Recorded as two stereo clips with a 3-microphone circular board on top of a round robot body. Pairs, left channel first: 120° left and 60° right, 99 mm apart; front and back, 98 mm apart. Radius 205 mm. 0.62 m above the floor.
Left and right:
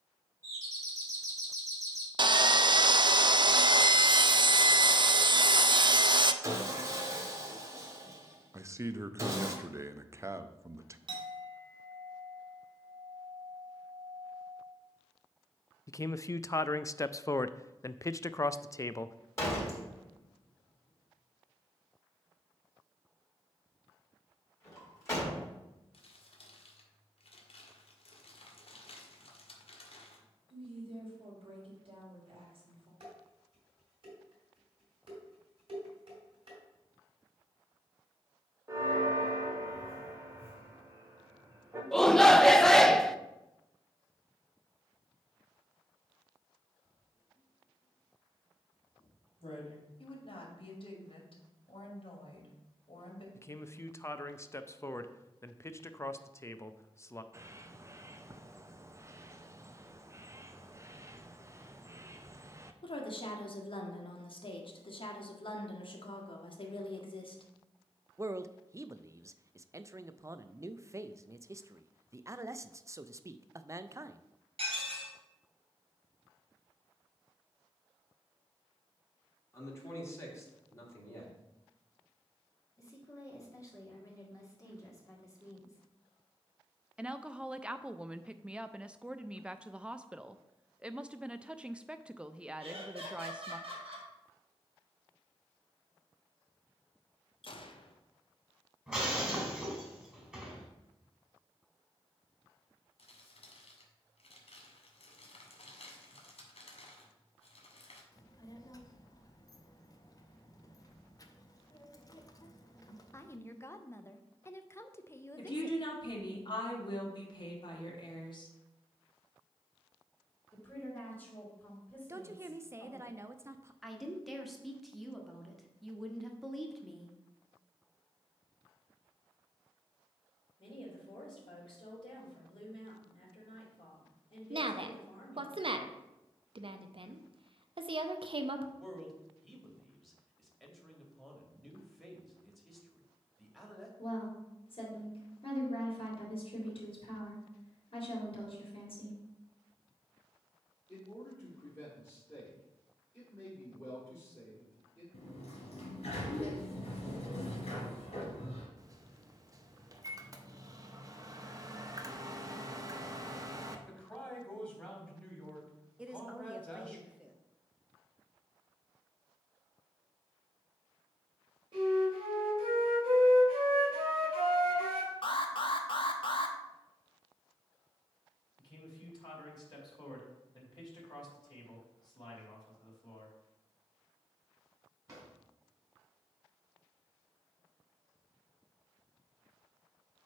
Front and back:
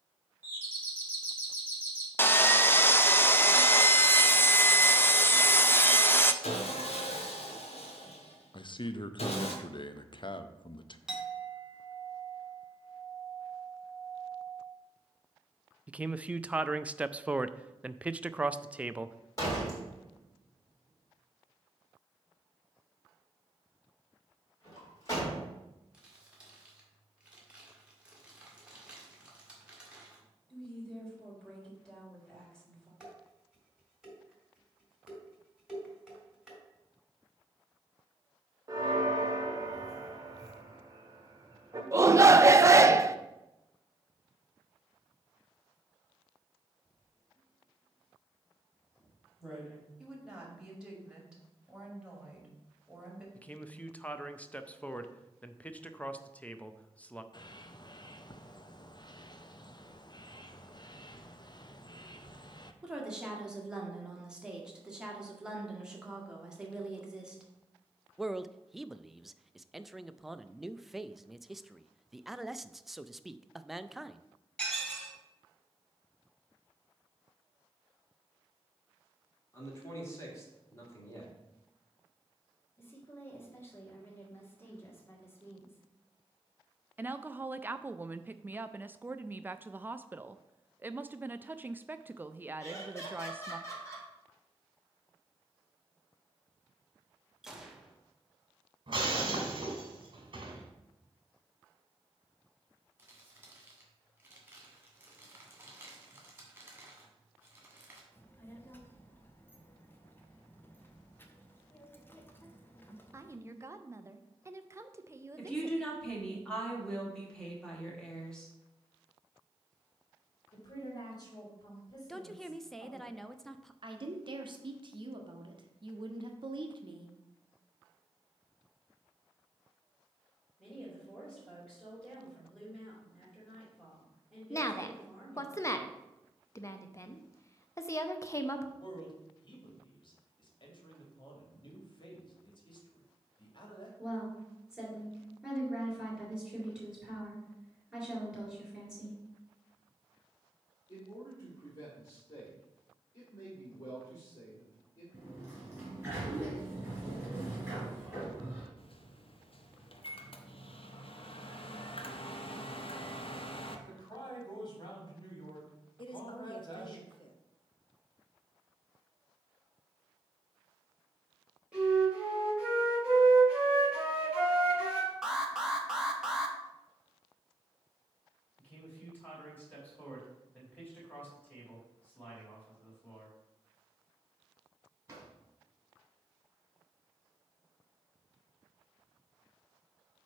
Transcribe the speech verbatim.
I seed her come yesterday in a cab from the... T- He came a few tottering steps forward, then pitched across the table. We therefore break it down with axe and fire. He would not be indignant, or annoyed, or ambitious. He came a few tottering steps forward, then pitched across the table, slut. What are the shadows of London on the stage to the shadows of London or Chicago as they really exist? World, he believes, is entering upon a new phase in its history, the adolescence, so to speak, of mankind. On the twenty-sixth, nothing yet. The sequelae especially are rendered less dangerous by the Swedes. An alcoholic apple woman picked me up and escorted me back to the hospital. It must have been a touching spectacle, he added with a dry smile. Your godmother, and have come to pay you a visit. If you do not pay me, I will be paid by your heirs. The preternatural pompousness. Don't you hear me say that I know it's not po- I didn't dare speak to you about it. You wouldn't have believed me. Many of the forest folk stole down from Blue Mountain after nightfall. And now then, what's the matter? Demanded Ben, as the other came up. World, he believes, is entering upon a new phase in its history. Well, said Link, rather gratified by this tribute to his power, I shall indulge your fancy. In order to prevent mistake, it may be well to say that it... The cry goes round New York. It is only a friendship affair. Steps forward, then pitched across the table, sliding off onto the floor.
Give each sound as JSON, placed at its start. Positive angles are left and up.
{"t": 0.4, "sound": "a doorbell", "azimuth_deg": -115, "distance_m": 3.0}
{"t": 2.2, "sound": "sawing", "azimuth_deg": -65, "distance_m": 0.7}
{"t": 6.4, "sound": "sawing", "azimuth_deg": 0, "distance_m": 1.4}
{"t": 8.5, "sound": "a man speaking", "azimuth_deg": -5, "distance_m": 0.7}
{"t": 11.1, "sound": "a clink", "azimuth_deg": -95, "distance_m": 1.9}
{"t": 15.9, "sound": "a man speaking", "azimuth_deg": 115, "distance_m": 0.5}
{"t": 19.4, "sound": "a door slam", "azimuth_deg": 60, "distance_m": 3.5}
{"t": 25.9, "sound": "crumpling", "azimuth_deg": 100, "distance_m": 1.8}
{"t": 30.5, "sound": "a woman speaking", "azimuth_deg": -85, "distance_m": 4.0}
{"t": 33.0, "sound": "dishes clattering", "azimuth_deg": -95, "distance_m": 4.0}
{"t": 38.7, "sound": "a bell", "azimuth_deg": -130, "distance_m": 0.8}
{"t": 41.9, "sound": "a shout", "azimuth_deg": -160, "distance_m": 0.7}
{"t": 46.9, "sound": "writing", "azimuth_deg": 90, "distance_m": 2.0}
{"t": 50.0, "sound": "a woman speaking", "azimuth_deg": 95, "distance_m": 2.5}
{"t": 53.4, "sound": "a man speaking", "azimuth_deg": 70, "distance_m": 0.8}
{"t": 57.3, "sound": "a bird", "azimuth_deg": -10, "distance_m": 0.8}
{"t": 62.8, "sound": "a woman speaking", "azimuth_deg": 100, "distance_m": 1.8}
{"t": 68.2, "sound": "a man speaking", "azimuth_deg": -95, "distance_m": 0.6}
{"t": 74.6, "sound": "dishes clattering", "azimuth_deg": -85, "distance_m": 3.5}
{"t": 79.5, "sound": "a man speaking", "azimuth_deg": 60, "distance_m": 3.0}
{"t": 82.8, "sound": "a woman speaking", "azimuth_deg": 65, "distance_m": 1.9}
{"t": 87.0, "sound": "a woman speaking", "azimuth_deg": -130, "distance_m": 0.5}
{"t": 92.6, "sound": "laughter", "azimuth_deg": -70, "distance_m": 2.5}
{"t": 97.4, "sound": "a gunshot", "azimuth_deg": 95, "distance_m": 1.1}
{"t": 98.9, "sound": "breaking glass", "azimuth_deg": -140, "distance_m": 2.0}
{"t": 103.0, "sound": "crumpling", "azimuth_deg": 105, "distance_m": 2.0}
{"t": 108.1, "sound": "a child speaking", "azimuth_deg": 65, "distance_m": 1.2}
{"t": 113.1, "sound": "a woman speaking", "azimuth_deg": 155, "distance_m": 0.9}
{"t": 115.4, "sound": "a woman speaking", "azimuth_deg": 80, "distance_m": 2.5}
{"t": 120.5, "sound": "a woman speaking", "azimuth_deg": 50, "distance_m": 3.5}
{"t": 122.1, "sound": "a woman speaking", "azimuth_deg": -85, "distance_m": 0.7}
{"t": 123.8, "sound": "a woman speaking", "azimuth_deg": -150, "distance_m": 1.4}
{"t": 130.6, "sound": "a woman speaking", "azimuth_deg": 85, "distance_m": 3.5}
{"t": 134.5, "sound": "a woman speaking", "azimuth_deg": -55, "distance_m": 0.9}
{"t": 138.8, "sound": "a man speaking", "azimuth_deg": 30, "distance_m": 2.0}
{"t": 144.0, "sound": "a woman speaking", "azimuth_deg": 90, "distance_m": 4.0}
{"t": 150.9, "sound": "a man speaking", "azimuth_deg": 50, "distance_m": 2.5}
{"t": 155.1, "sound": "a sliding door", "azimuth_deg": 105, "distance_m": 2.0}
{"t": 158.8, "sound": "a microwave", "azimuth_deg": -10, "distance_m": 1.1}
{"t": 163.8, "sound": "a man speaking", "azimuth_deg": 45, "distance_m": 3.0}
{"t": 166.0, "sound": "a woman speaking", "azimuth_deg": 15, "distance_m": 1.2}
{"t": 171.7, "sound": "a flute", "azimuth_deg": -100, "distance_m": 3.5}
{"t": 175.2, "sound": "an alarm", "azimuth_deg": 95, "distance_m": 1.3}
{"t": 178.6, "sound": "a man speaking", "azimuth_deg": 75, "distance_m": 3.5}
{"t": 185.1, "sound": "a drawer", "azimuth_deg": -120, "distance_m": 3.0}